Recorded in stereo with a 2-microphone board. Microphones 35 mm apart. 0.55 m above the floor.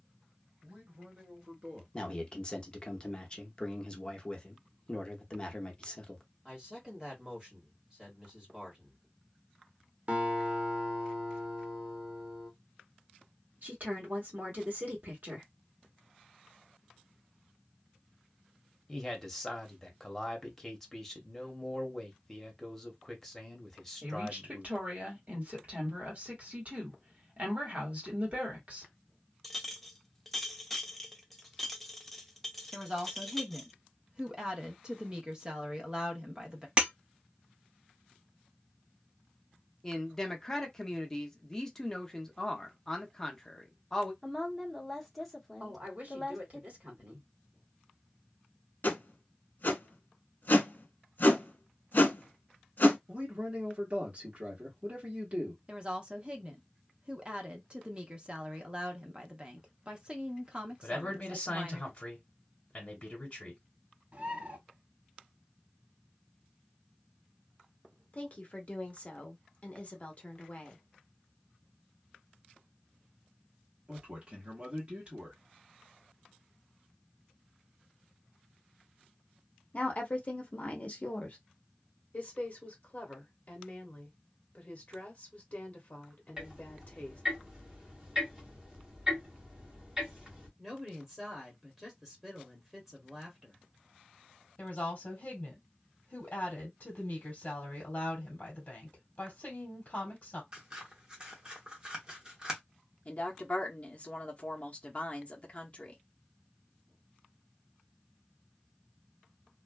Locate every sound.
0.6 s a man speaking: 45° right (ahead or behind), 1.9 m; by 1.8 s 25° right (ahead or behind), 1.5 m
1.9 s a man speaking: 25° left (ahead or behind), 0.8 m
6.5 s a man speaking: 25° right (ahead or behind), 1.5 m
10.1 s a guitar: 40° right (ahead or behind), 1.0 m
13.6 s a woman speaking: 55° right (ahead or behind), 1.1 m
18.9 s a man speaking: 10° left (ahead or behind), 0.9 m
24.0 s a woman speaking: 40° right (ahead or behind), 1.5 m
29.4 s a clink: centre (ahead or behind), 0.5 m
32.7 s a woman speaking: 25° right (ahead or behind), 0.9 m
36.8 s breaking glass: 25° right (ahead or behind), 1.0 m
39.8 s a man speaking: 10° left (ahead or behind), 0.7 m
44.2 s a woman speaking: centre (ahead or behind), 1.0 m
45.6 s a man speaking: 45° right (ahead or behind), 1.5 m
48.8 s a whoosh: 60° left (ahead or behind), 0.8 m
53.1 s a man speaking: 45° right (ahead or behind), 1.2 m
55.7 s a woman speaking: 30° right (ahead or behind), 0.7 m
60.8 s a man speaking: 25° left (ahead or behind), 1.3 m
64.1 s a bird: 40° right (ahead or behind), 0.7 m
68.1 s a woman speaking: 35° left (ahead or behind), 0.8 m
73.9 s a man speaking: 35° right (ahead or behind), 1.3 m
79.7 s a woman speaking: 40° left (ahead or behind), 0.8 m
82.1 s a woman speaking: 40° left (ahead or behind), 1.0 m
86.4 s ticking: 20° right (ahead or behind), 1.1 m
90.6 s a woman speaking: 5° right (ahead or behind), 1.1 m
94.6 s a woman speaking: 40° left (ahead or behind), 1.2 m
100.5 s scissors: 25° right (ahead or behind), 1.0 m
103.0 s a woman speaking: 35° left (ahead or behind), 0.7 m